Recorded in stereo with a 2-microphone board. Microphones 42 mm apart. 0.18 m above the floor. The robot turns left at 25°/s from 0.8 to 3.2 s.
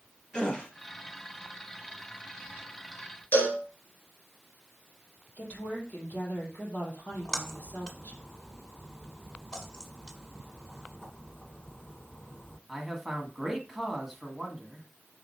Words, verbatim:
Get to work and gather a good lot of honey for myself. I have found great cause for wonder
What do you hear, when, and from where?
0.3 s a gasp: 15° left (ahead or behind), 1.5 m
3.3 s a cowbell: 55° left (ahead or behind), 3 m
5.4 s a woman speaking: 40° left (ahead or behind), 4 m
7.1 s a splash: 20° left (ahead or behind), 1.3 m
12.7 s a man speaking: 5° right (ahead or behind), 1.6 m